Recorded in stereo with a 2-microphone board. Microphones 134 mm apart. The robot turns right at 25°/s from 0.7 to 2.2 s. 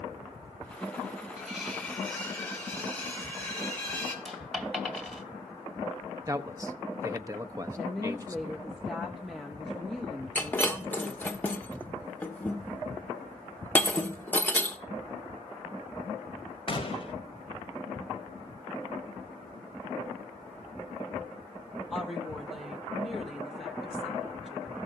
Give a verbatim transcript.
Doubtless, they had Delaquest. Ten minutes later, the stabbed man was reeling from the Our reward lay merely in the fact of saving each other.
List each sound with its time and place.
1.4 s cutlery clinking: 5° right (ahead or behind), 2.5 m; by 4.2 s 15° left (ahead or behind), 2.5 m
4.2 s a dropped coin: 5° left (ahead or behind), 2.0 m
6.3 s a man speaking: 25° right (ahead or behind), 0.7 m
7.8 s a woman speaking: centre (ahead or behind), 0.8 m
10.3 s breaking glass: 15° left (ahead or behind), 0.9 m
16.7 s a gunshot: 40° left (ahead or behind), 0.8 m
21.9 s a woman speaking: centre (ahead or behind), 1.6 m